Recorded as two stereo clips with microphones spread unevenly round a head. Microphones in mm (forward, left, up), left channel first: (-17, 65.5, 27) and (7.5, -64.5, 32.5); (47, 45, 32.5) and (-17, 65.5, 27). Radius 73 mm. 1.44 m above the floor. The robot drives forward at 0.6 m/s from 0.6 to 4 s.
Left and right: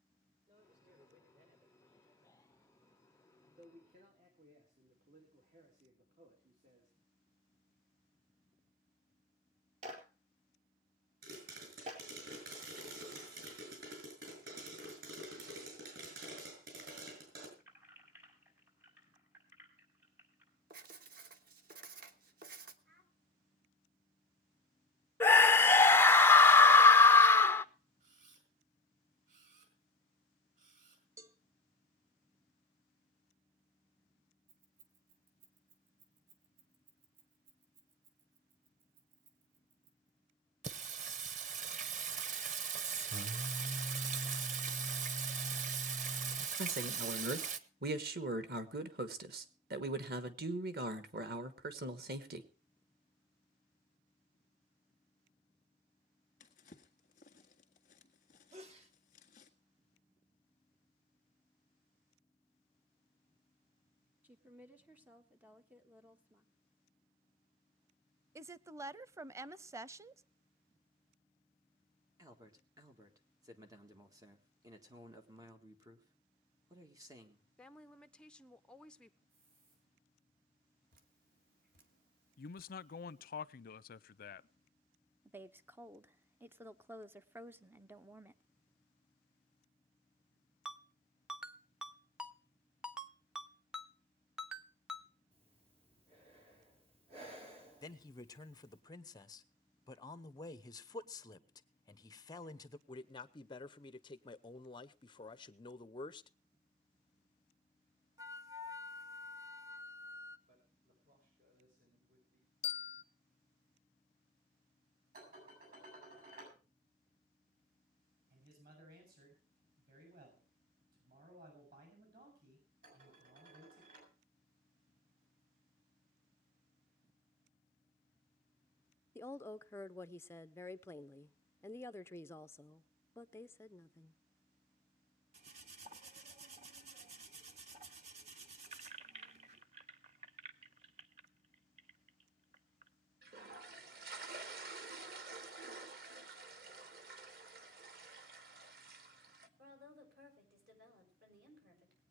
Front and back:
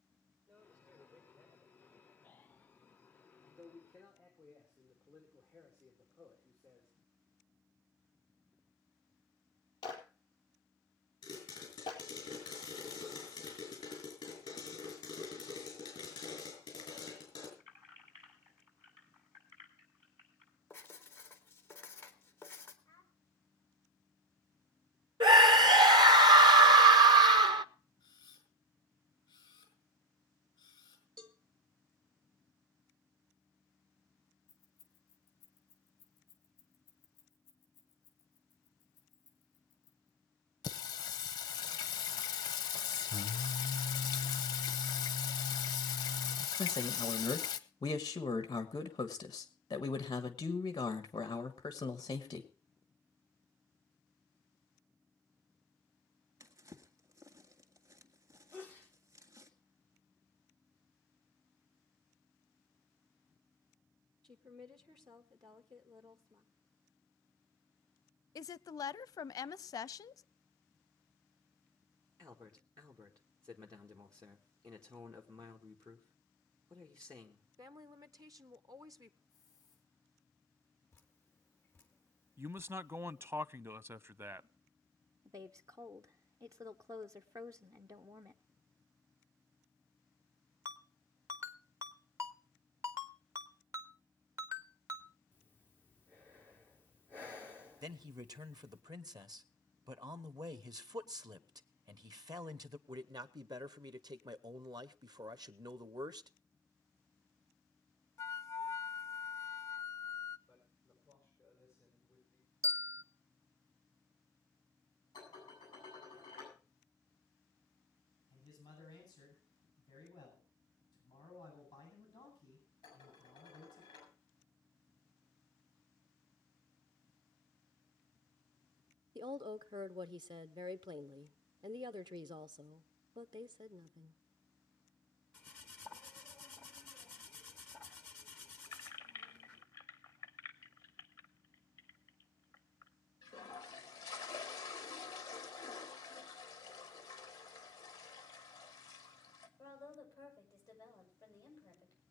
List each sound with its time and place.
0.5 s a man speaking: 115° right, 7 m; by 2.8 s 120° right, 8 m
3.6 s a man speaking: 105° right, 3 m; by 7.0 s 110° right, 3 m
9.8 s a clap: 40° right, 4.5 m
11.2 s a pop: 60° right, 6 m
17.6 s keys jangling: 150° right, 5.5 m
20.7 s writing: 95° right, 1.2 m
22.9 s a child speaking: 85° right, 3.5 m
25.2 s a scream: 175° left, 0.7 m
28.0 s a camera shutter: 50° right, 4 m
31.2 s a cowbell: 150° right, 0.7 m
34.5 s keys jangling: 55° right, 2 m
40.6 s singing: 45° right, 0.8 m
46.6 s a man speaking: 65° right, 1.4 m
56.4 s a drawer: 135° left, 1.8 m
58.5 s a sneeze: 120° right, 1.8 m
64.2 s a woman speaking: 160° right, 1.6 m
68.3 s a woman speaking: 15° right, 0.5 m
72.2 s a man speaking: 145° right, 1.7 m
77.6 s a woman speaking: straight behind, 0.8 m
79.3 s a hiss: 70° right, 8 m
80.9 s dripping: 100° right, 1.6 m
82.4 s a man speaking: 110° left, 0.5 m
85.2 s a woman speaking: 155° right, 0.8 m
90.7 s a ringtone: 160° right, 0.6 m
95.3 s breathing: 125° right, 4.5 m
97.8 s a man speaking: 160° left, 1.1 m
102.9 s a man speaking: 155° left, 0.7 m
108.2 s a flute: 20° right, 0.5 m
110.5 s a man speaking: 105° right, 7 m
112.6 s a bell: 130° left, 0.7 m
115.1 s dishes clattering: 60° right, 8 m
118.3 s a man speaking: 60° right, 7.5 m
122.8 s dishes clattering: 50° right, 7 m
129.2 s a woman speaking: 175° left, 0.5 m
135.3 s cutlery clinking: 105° right, 1.1 m
138.6 s keys jangling: 50° right, 0.7 m
143.2 s a toilet flushing: 65° right, 1.2 m
149.6 s a woman speaking: 90° right, 6.5 m